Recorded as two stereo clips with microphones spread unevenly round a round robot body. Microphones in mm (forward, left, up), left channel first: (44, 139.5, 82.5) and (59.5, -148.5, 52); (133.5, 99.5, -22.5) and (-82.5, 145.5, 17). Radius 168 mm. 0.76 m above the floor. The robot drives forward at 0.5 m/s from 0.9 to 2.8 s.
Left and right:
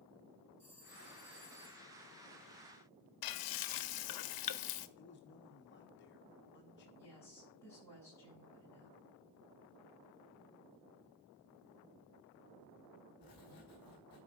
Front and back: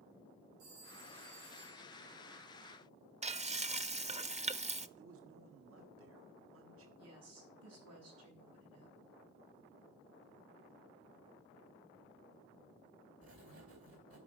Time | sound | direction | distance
0.6 | a phone ringing | straight behind | 5.5 m
3.2 | frying | 105° left | 0.8 m
5.0 | a man speaking | 145° left | 1.3 m
7.0 | a woman speaking | 175° left | 5.5 m
13.2 | writing | 150° left | 4 m